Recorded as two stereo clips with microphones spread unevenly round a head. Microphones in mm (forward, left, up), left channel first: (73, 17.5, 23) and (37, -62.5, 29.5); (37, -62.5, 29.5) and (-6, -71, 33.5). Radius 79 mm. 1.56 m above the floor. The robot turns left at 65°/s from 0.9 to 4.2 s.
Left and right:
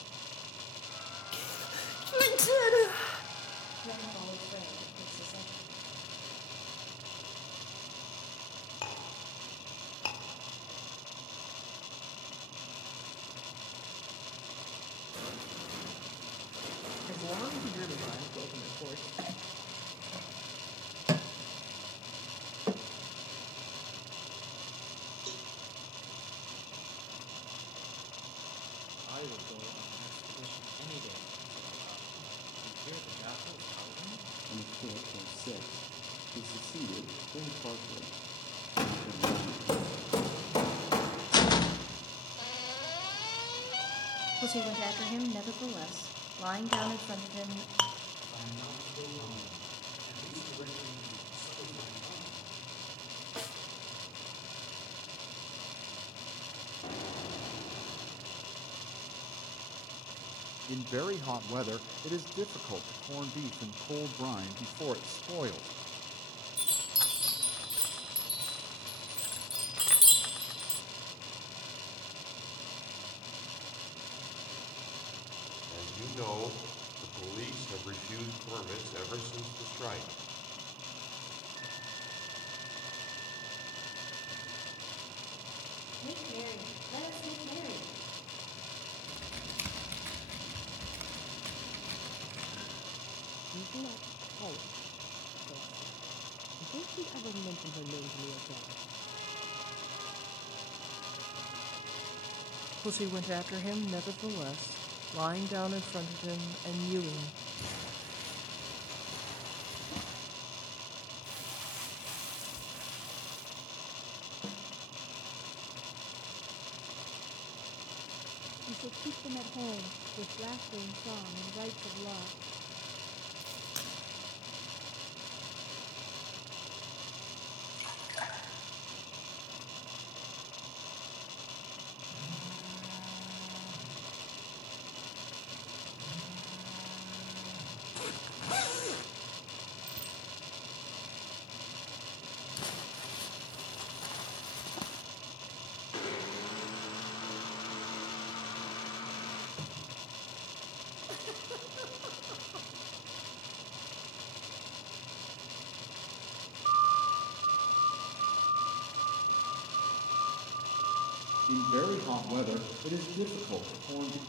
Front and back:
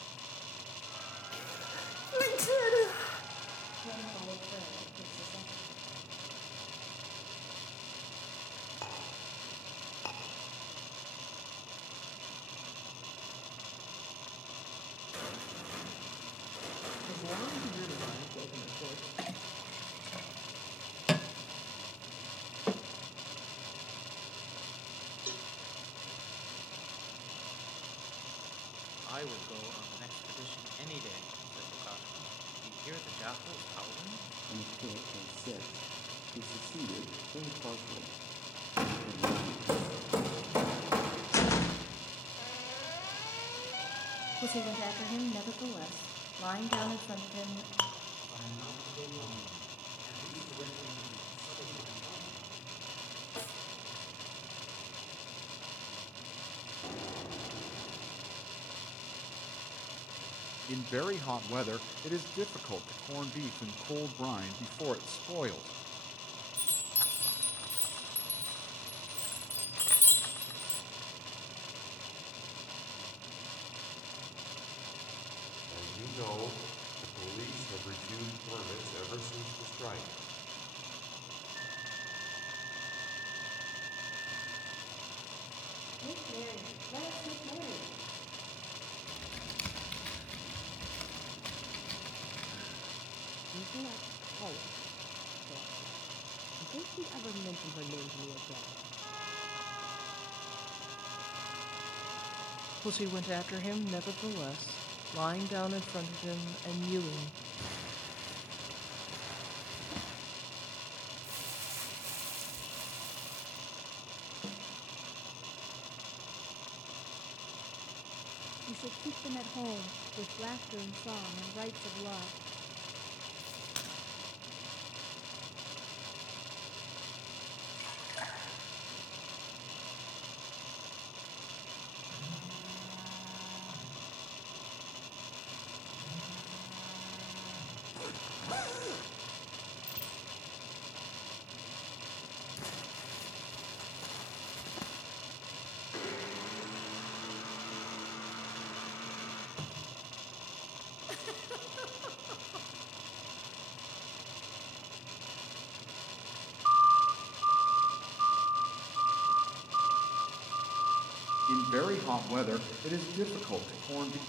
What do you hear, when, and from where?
1.3 s a sneeze: 100° left, 0.7 m; by 3.2 s 25° right, 0.7 m
3.8 s a woman speaking: 80° left, 4.5 m; by 5.7 s 55° left, 4.5 m
8.8 s a clink: 50° left, 3 m
15.1 s a rattle: 90° right, 8 m
17.1 s a man speaking: 15° right, 3 m
19.2 s a clink: 90° right, 1.0 m
25.3 s a cowbell: 130° right, 0.9 m
29.1 s a man speaking: 105° right, 2.5 m
34.5 s a man speaking: 130° left, 2.5 m
38.8 s hammering: 130° left, 3 m
41.3 s a door slam: 30° left, 1.6 m
44.4 s a woman speaking: 30° right, 3 m
46.7 s a clink: 10° right, 0.9 m
48.2 s a man speaking: 55° left, 8 m
53.4 s a snare drum: 30° right, 1.5 m
56.8 s an explosion: 55° left, 3.5 m
60.7 s a man speaking: 65° right, 0.9 m
66.6 s a chime: 25° right, 0.6 m
75.7 s a man speaking: 10° right, 5 m
81.5 s a flute: 130° right, 0.7 m
86.0 s a woman speaking: 70° left, 4 m
89.1 s typing on a keyboard: 50° right, 3.5 m
93.5 s a woman speaking: 105° left, 0.7 m
99.0 s a trumpet: 110° right, 3 m
102.8 s a woman speaking: 50° right, 0.7 m
107.6 s crumpling: 110° left, 5.5 m
111.2 s crumpling: 160° left, 1.8 m
114.4 s a snare drum: 145° left, 1.3 m
118.7 s a woman speaking: 100° right, 0.6 m
123.4 s a crack: 60° right, 6 m
127.8 s dripping: 25° left, 4.5 m
132.1 s a phone buzzing: 175° right, 7.5 m
137.9 s a zipper: 60° left, 0.9 m
139.9 s a bicycle bell: 110° right, 2 m
142.6 s crumpling: 30° left, 1.5 m
145.9 s a blender: 35° left, 3.5 m
149.6 s a cupboard door: 145° right, 1.3 m
151.1 s a giggle: 80° right, 1.9 m
156.7 s a siren: 135° right, 2 m; by 161.8 s 140° right, 4.5 m
161.5 s a man speaking: 115° right, 3.5 m